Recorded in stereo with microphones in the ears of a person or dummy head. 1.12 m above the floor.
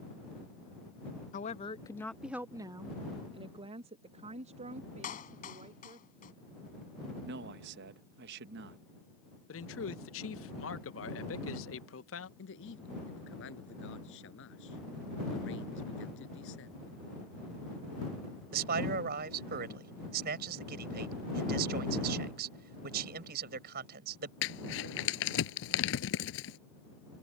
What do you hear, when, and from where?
1.3 s a woman speaking: 30° left (ahead or behind); by 6.0 s 30° right (ahead or behind)
5.0 s a clap: 50° left (ahead or behind)
7.2 s a man speaking: 50° right (ahead or behind)
9.5 s a man speaking: 60° left (ahead or behind)
12.4 s a man speaking: 80° left
18.5 s a man speaking: 65° right (ahead or behind)
24.4 s crumpling: 80° left